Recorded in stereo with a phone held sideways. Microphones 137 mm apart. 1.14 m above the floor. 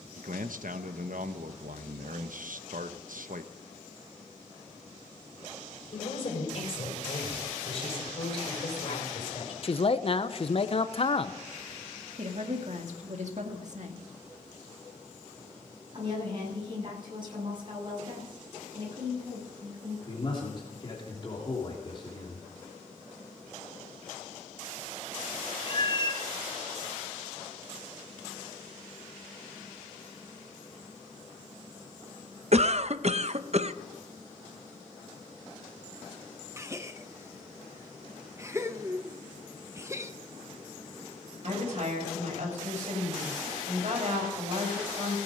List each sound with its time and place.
0.2 s a man speaking: 75° right (ahead or behind), 0.9 m
5.9 s a woman speaking: 45° left (ahead or behind), 5 m
9.6 s a man speaking: 45° left (ahead or behind), 0.7 m
12.2 s a woman speaking: 55° right (ahead or behind), 2 m
15.9 s a woman speaking: 35° right (ahead or behind), 7.5 m
20.1 s a man speaking: 40° left (ahead or behind), 3 m
25.7 s a cat meowing: 40° left (ahead or behind), 1.8 m
32.5 s a cough: 50° right (ahead or behind), 0.7 m
36.6 s a gasp: 20° right (ahead or behind), 0.7 m
41.4 s a woman speaking: 55° right (ahead or behind), 7.5 m